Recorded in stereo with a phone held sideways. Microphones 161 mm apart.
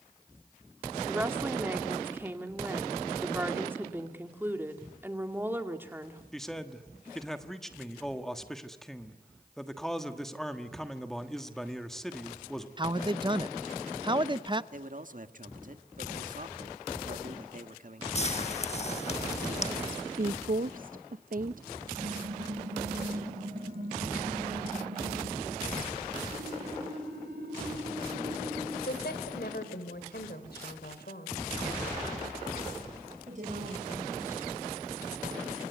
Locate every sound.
1.1 s a woman speaking: 15° right (ahead or behind), 2 m
6.3 s a man speaking: centre (ahead or behind), 1.3 m
12.8 s a man speaking: 30° right (ahead or behind), 0.7 m
14.7 s a man speaking: 55° right (ahead or behind), 1.6 m
18.1 s frying: 40° left (ahead or behind), 1.2 m
20.1 s a woman speaking: 60° right (ahead or behind), 0.5 m
22.0 s typing on a keyboard: 75° right (ahead or behind), 7 m
28.9 s a woman speaking: 75° left (ahead or behind), 3 m
33.3 s a woman speaking: 50° right (ahead or behind), 5 m